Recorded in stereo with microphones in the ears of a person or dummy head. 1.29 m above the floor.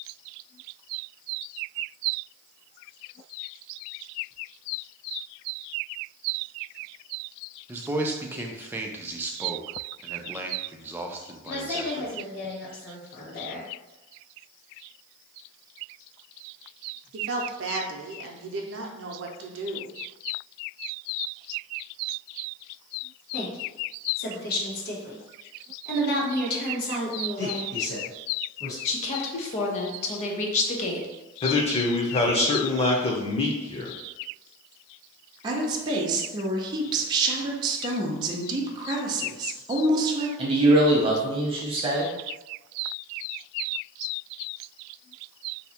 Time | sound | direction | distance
7.7 | a man speaking | 15° right (ahead or behind) | 0.5 m
11.5 | a woman speaking | 55° left (ahead or behind) | 0.8 m
17.1 | a woman speaking | 60° right (ahead or behind) | 0.6 m
23.3 | a woman speaking | 55° left (ahead or behind) | 1.1 m
27.4 | a man speaking | 25° left (ahead or behind) | 1.2 m
28.9 | a woman speaking | 40° left (ahead or behind) | 0.8 m
31.4 | a man speaking | 30° left (ahead or behind) | 0.6 m
35.4 | a woman speaking | 25° right (ahead or behind) | 0.6 m
40.4 | a man speaking | 30° right (ahead or behind) | 0.7 m